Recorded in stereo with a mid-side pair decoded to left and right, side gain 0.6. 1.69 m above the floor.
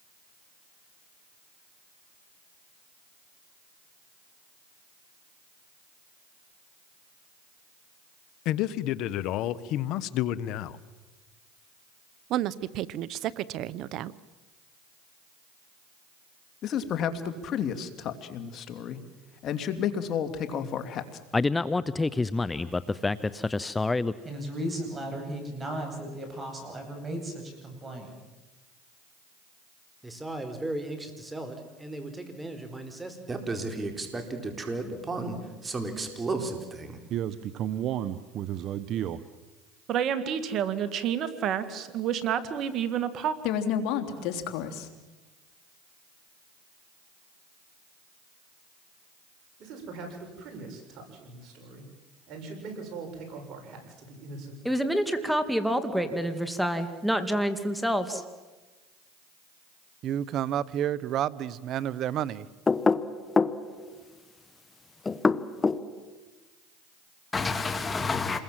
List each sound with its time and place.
8.4 s a man speaking: 65° left, 1.1 m
12.3 s a woman speaking: 60° right, 1.0 m
16.6 s a man speaking: 50° left, 2.5 m
21.3 s a man speaking: 15° left, 0.7 m
24.2 s a woman speaking: 25° right, 9.5 m
30.0 s a man speaking: 10° right, 4.5 m
33.3 s a man speaking: 20° right, 4.5 m
37.1 s a man speaking: 55° right, 1.0 m
39.9 s a woman speaking: 50° right, 2 m
43.4 s a woman speaking: 70° left, 3 m
49.6 s a man speaking: 55° right, 7.5 m
54.6 s a woman speaking: straight ahead, 2.5 m
60.0 s a man speaking: 55° right, 0.9 m
62.7 s knocking: 20° left, 1.1 m
67.3 s a sliding door: 25° left, 1.9 m